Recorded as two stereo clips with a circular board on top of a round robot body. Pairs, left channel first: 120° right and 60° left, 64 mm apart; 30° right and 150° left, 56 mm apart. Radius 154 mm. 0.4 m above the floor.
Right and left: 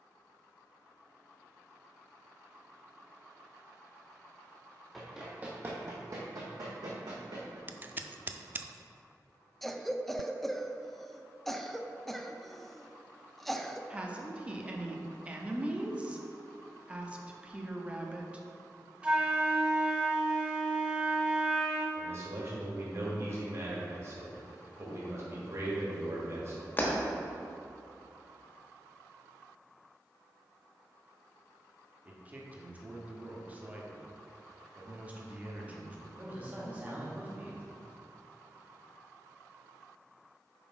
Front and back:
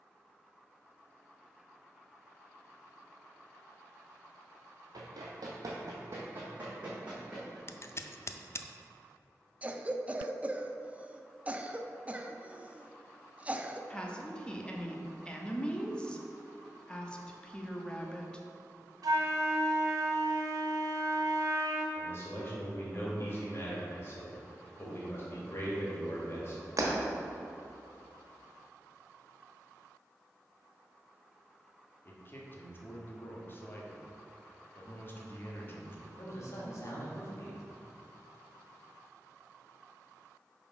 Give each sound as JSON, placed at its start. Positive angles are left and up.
{"t": 4.9, "sound": "running footsteps", "azimuth_deg": 150, "distance_m": 1.2}
{"t": 7.7, "sound": "scissors", "azimuth_deg": 5, "distance_m": 0.6}
{"t": 9.6, "sound": "a cough", "azimuth_deg": 155, "distance_m": 0.7}
{"t": 13.9, "sound": "a woman speaking", "azimuth_deg": 20, "distance_m": 1.0}
{"t": 19.0, "sound": "a flute", "azimuth_deg": 130, "distance_m": 1.0}
{"t": 22.0, "sound": "a man speaking", "azimuth_deg": 15, "distance_m": 2.5}
{"t": 26.8, "sound": "breaking glass", "azimuth_deg": 180, "distance_m": 1.3}
{"t": 32.0, "sound": "a man speaking", "azimuth_deg": 5, "distance_m": 1.5}
{"t": 36.2, "sound": "a man speaking", "azimuth_deg": -5, "distance_m": 2.0}